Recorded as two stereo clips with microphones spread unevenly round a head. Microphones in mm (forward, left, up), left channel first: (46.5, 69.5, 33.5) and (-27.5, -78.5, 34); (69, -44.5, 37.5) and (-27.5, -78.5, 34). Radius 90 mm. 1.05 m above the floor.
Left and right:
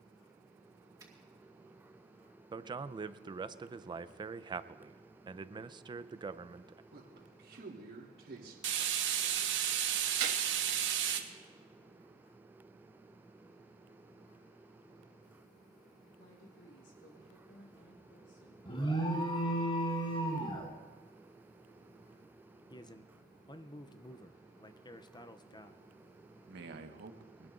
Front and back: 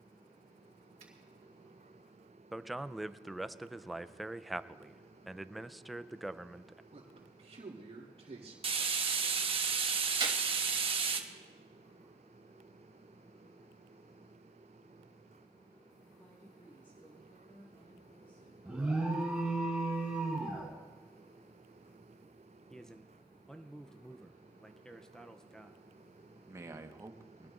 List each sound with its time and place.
1.0 s a finger snap: 170° left, 3.5 m
2.5 s a man speaking: 75° right, 0.6 m
6.9 s a man speaking: 140° right, 3 m
8.6 s frying: 130° right, 1.4 m
10.2 s a gunshot: 115° right, 1.9 m
16.2 s a woman speaking: 85° left, 1.8 m
18.6 s an alarm: 120° left, 2.5 m
22.7 s a man speaking: 105° left, 0.6 m
26.5 s a man speaking: 100° right, 1.5 m